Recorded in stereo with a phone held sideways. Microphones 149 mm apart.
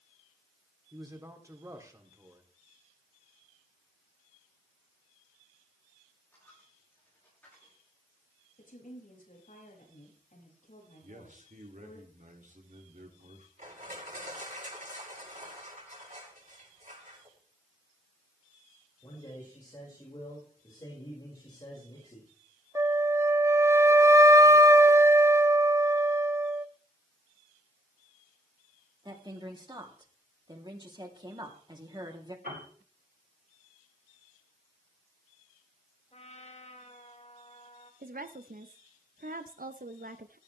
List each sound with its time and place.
0.9 s a man speaking: 20° right (ahead or behind), 2.5 m
6.3 s a dropped coin: 15° left (ahead or behind), 8.5 m
8.6 s a woman speaking: 65° left (ahead or behind), 6 m
11.0 s a man speaking: 60° right (ahead or behind), 2.5 m
13.6 s crushing: 60° right (ahead or behind), 6 m
19.0 s a man speaking: 30° left (ahead or behind), 4.5 m
22.8 s a flute: 20° right (ahead or behind), 0.6 m
29.1 s a woman speaking: 30° right (ahead or behind), 2.5 m
32.5 s a piano: 85° right, 6 m
36.1 s a trumpet: 45° left (ahead or behind), 1.6 m
38.0 s a woman speaking: 75° right (ahead or behind), 0.7 m